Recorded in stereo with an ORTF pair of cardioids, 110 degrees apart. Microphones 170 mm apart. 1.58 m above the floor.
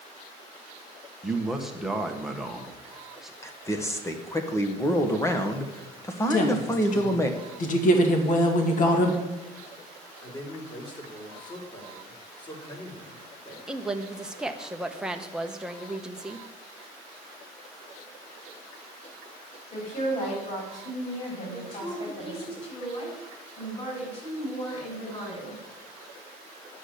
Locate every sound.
1.2 s a man speaking: straight ahead, 1.5 m
3.4 s a man speaking: 15° left, 1.7 m
6.3 s a woman speaking: 50° left, 2.0 m
10.2 s a man speaking: 25° left, 3.5 m
13.7 s a woman speaking: 5° right, 1.2 m
19.7 s a woman speaking: 45° left, 7 m
21.5 s a woman speaking: 40° left, 7 m